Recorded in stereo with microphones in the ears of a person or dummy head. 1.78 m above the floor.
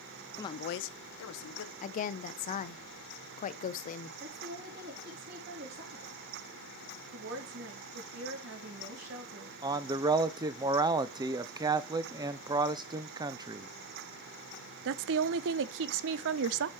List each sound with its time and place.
0.3 s a woman speaking: 15° left (ahead or behind), 0.5 m; by 1.7 s 75° left (ahead or behind), 1.5 m
1.8 s a woman speaking: 35° left (ahead or behind), 0.7 m
4.2 s a woman speaking: 70° right (ahead or behind), 3.5 m
7.1 s a woman speaking: 80° right, 3 m
9.6 s a man speaking: 30° right (ahead or behind), 0.5 m
14.8 s a woman speaking: 75° right (ahead or behind), 0.5 m